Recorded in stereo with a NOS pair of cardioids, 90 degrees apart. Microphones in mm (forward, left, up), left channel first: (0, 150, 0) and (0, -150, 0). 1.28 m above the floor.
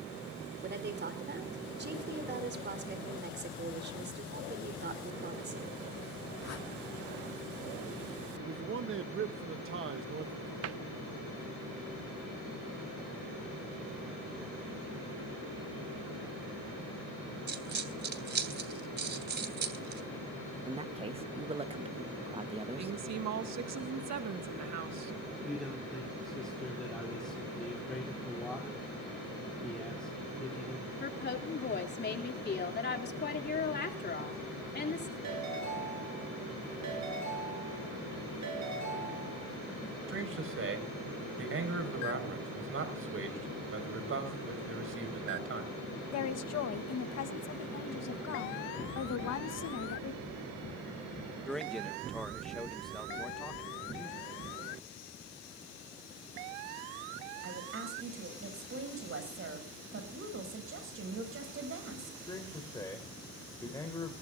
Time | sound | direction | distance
0.6 | a woman speaking | 35° right | 4.5 m
6.4 | a whoosh | 55° left | 2.5 m
8.4 | a man speaking | 45° right | 1.2 m
10.6 | a cupboard door | 55° right | 0.5 m
17.5 | a dropped coin | 35° right | 3 m
20.6 | a man speaking | 20° right | 1.4 m
22.8 | a woman speaking | 65° right | 2 m
25.4 | a man speaking | straight ahead | 3.5 m
31.0 | a woman speaking | 35° left | 3.5 m
35.2 | a ringtone | 65° right | 8 m
40.1 | a man speaking | 45° right | 6 m
46.1 | a woman speaking | 60° left | 1.6 m
51.5 | a man speaking | straight ahead | 1.5 m
57.4 | a woman speaking | 45° right | 8.5 m
62.2 | a man speaking | 10° left | 4 m